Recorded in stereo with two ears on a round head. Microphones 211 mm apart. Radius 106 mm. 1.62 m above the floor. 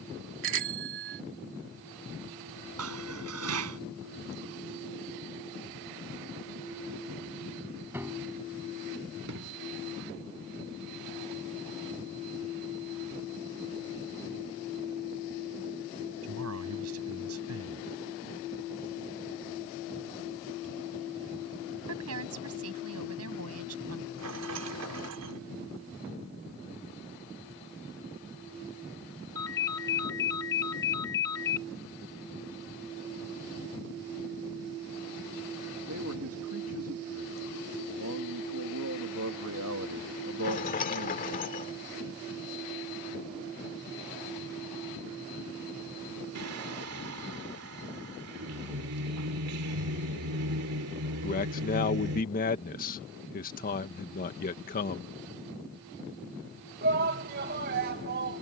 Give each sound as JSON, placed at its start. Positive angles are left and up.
{"t": 0.4, "sound": "a bicycle bell", "side_deg": -60}
{"t": 2.8, "sound": "dishes clattering", "side_deg": -70}
{"t": 7.9, "sound": "a piano", "side_deg": -10}
{"t": 9.3, "sound": "an explosion", "side_deg": -75}
{"t": 16.2, "sound": "a man speaking", "side_deg": -65}
{"t": 21.9, "sound": "a woman speaking", "side_deg": -70}
{"t": 24.2, "sound": "a rattle", "side_deg": -80}
{"t": 29.4, "sound": "a ringtone", "side_deg": 15}
{"t": 35.9, "sound": "a man speaking", "side_deg": -70}
{"t": 40.4, "sound": "a rattle", "side_deg": 35}
{"t": 46.4, "sound": "singing", "side_deg": -70}
{"t": 51.2, "sound": "a man speaking", "side_deg": 35}
{"t": 56.8, "sound": "a shout", "side_deg": -45}